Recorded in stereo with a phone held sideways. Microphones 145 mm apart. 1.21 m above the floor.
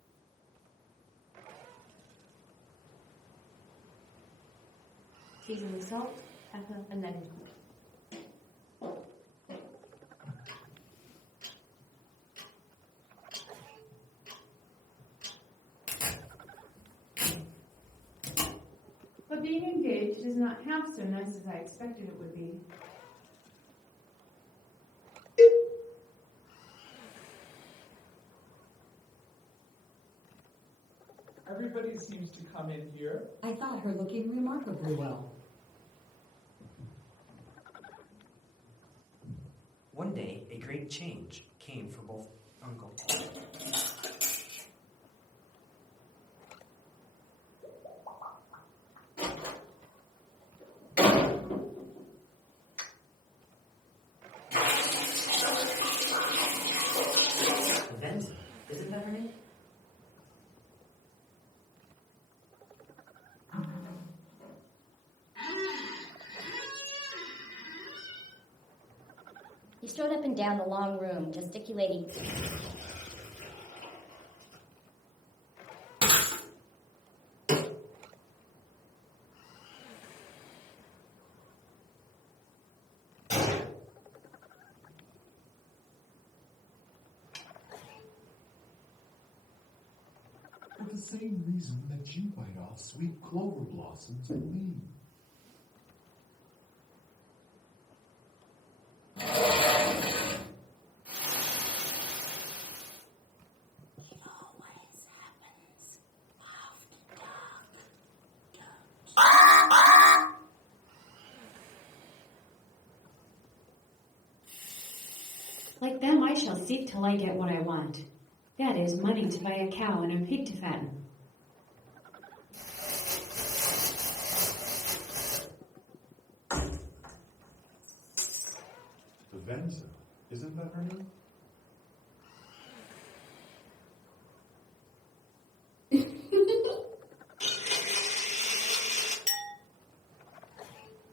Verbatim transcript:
Seasoning salt, pepper, and lemon peel. But being engaged is not half so nice as I expected it would be. Everybody seems to come in here. I thought her looking remarkably well. One day, a great change came for both Uncle. Venza, isn't that her name? He strode up and down the long room, gesticulating. For the same reason that you bite off sweet clover blossoms and leaves. Like them, I shall seek till I get what I want. That is, money to buy a cow and a pig to fatten. The Venza, isn't that her name?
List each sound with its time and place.
5.4 s a woman speaking: 20° left (ahead or behind), 1.0 m
7.4 s footsteps: 15° left (ahead or behind), 1.2 m; by 9.7 s 65° left (ahead or behind), 3 m
10.2 s ticking: 65° right (ahead or behind), 1.0 m
15.9 s tearing paper: 65° left (ahead or behind), 0.8 m
19.3 s a woman speaking: 80° left, 2 m
25.4 s a cowbell: 55° left (ahead or behind), 0.9 m
31.5 s a woman speaking: 45° left (ahead or behind), 1.5 m
33.4 s a woman speaking: 35° right (ahead or behind), 0.8 m
36.6 s footsteps: 35° left (ahead or behind), 1.4 m; by 40.7 s 60° left (ahead or behind), 3 m
39.9 s a man speaking: centre (ahead or behind), 0.8 m
43.0 s a dropped coin: 40° left (ahead or behind), 1.5 m
47.6 s a pop: 45° left (ahead or behind), 0.6 m
49.2 s a door slam: 90° left, 2 m
54.5 s dripping: 85° left, 1.7 m
57.9 s a man speaking: 70° left (ahead or behind), 1.6 m
63.5 s a running tap: 40° left (ahead or behind), 1.0 m
65.3 s a squeak: 35° left (ahead or behind), 1.5 m
69.8 s a woman speaking: 5° right (ahead or behind), 0.6 m
72.1 s crumpling: 80° left, 2 m
76.0 s breaking glass: 35° right (ahead or behind), 0.8 m
77.5 s a snare drum: 65° right (ahead or behind), 0.7 m
83.3 s a gunshot: 55° left (ahead or behind), 1.9 m
87.3 s a snare drum: centre (ahead or behind), 0.7 m
90.8 s a man speaking: 75° left (ahead or behind), 1.8 m
94.3 s a thud: 20° left (ahead or behind), 1.1 m
99.2 s a sliding door: 35° left (ahead or behind), 0.5 m
101.0 s frying: 10° right (ahead or behind), 1.0 m
104.0 s whispering: 35° right (ahead or behind), 0.5 m
109.2 s an alarm: 50° right (ahead or behind), 0.9 m
114.4 s a running tap: 65° left (ahead or behind), 1.8 m
115.8 s a woman speaking: 50° left (ahead or behind), 0.7 m
122.5 s tearing paper: 50° left (ahead or behind), 1.6 m
126.5 s keys jangling: 15° left (ahead or behind), 0.7 m
129.3 s a man speaking: 60° left (ahead or behind), 1.8 m
135.9 s a giggle: 60° left (ahead or behind), 2 m
137.4 s a blender: 50° left (ahead or behind), 0.6 m
139.3 s a clink: 60° right (ahead or behind), 0.8 m